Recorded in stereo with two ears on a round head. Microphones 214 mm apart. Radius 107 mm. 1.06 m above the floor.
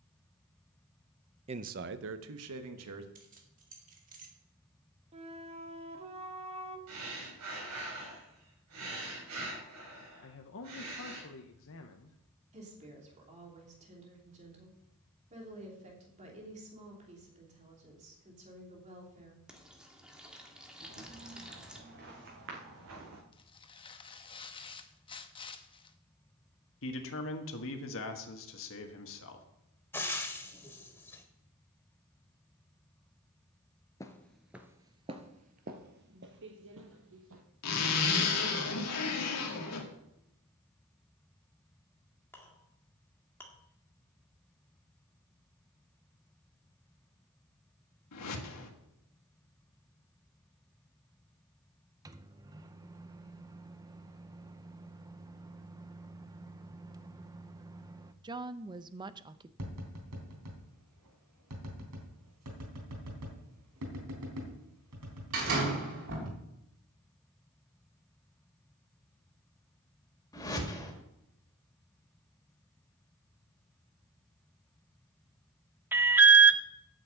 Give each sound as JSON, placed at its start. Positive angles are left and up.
{"t": 1.5, "sound": "a man speaking", "side_deg": -25, "distance_m": 0.6}
{"t": 3.1, "sound": "keys jangling", "side_deg": -35, "distance_m": 1.9}
{"t": 5.1, "sound": "a flute", "side_deg": -25, "distance_m": 1.1}
{"t": 6.9, "sound": "breathing", "side_deg": -75, "distance_m": 4.5}
{"t": 10.2, "sound": "a man speaking", "side_deg": 60, "distance_m": 0.8}
{"t": 12.5, "sound": "a woman speaking", "side_deg": -30, "distance_m": 3.0}
{"t": 19.5, "sound": "frying", "side_deg": -5, "distance_m": 1.7}
{"t": 20.8, "sound": "footsteps", "side_deg": -35, "distance_m": 4.5}
{"t": 23.3, "sound": "tearing paper", "side_deg": 20, "distance_m": 0.8}
{"t": 26.8, "sound": "a man speaking", "side_deg": 60, "distance_m": 1.4}
{"t": 29.9, "sound": "frying", "side_deg": 10, "distance_m": 1.3}
{"t": 34.0, "sound": "footsteps", "side_deg": 15, "distance_m": 1.0}
{"t": 37.6, "sound": "a zipper", "side_deg": 75, "distance_m": 2.0}
{"t": 42.3, "sound": "a clink", "side_deg": 10, "distance_m": 1.9}
{"t": 48.1, "sound": "a whoosh", "side_deg": 80, "distance_m": 1.7}
{"t": 52.0, "sound": "a microwave", "side_deg": -15, "distance_m": 0.6}
{"t": 58.2, "sound": "a woman speaking", "side_deg": -20, "distance_m": 0.5}
{"t": 59.6, "sound": "tapping", "side_deg": -75, "distance_m": 3.0}
{"t": 65.3, "sound": "a door slam", "side_deg": -55, "distance_m": 5.0}
{"t": 70.3, "sound": "a whoosh", "side_deg": 15, "distance_m": 2.0}
{"t": 75.9, "sound": "an alarm", "side_deg": -10, "distance_m": 0.5}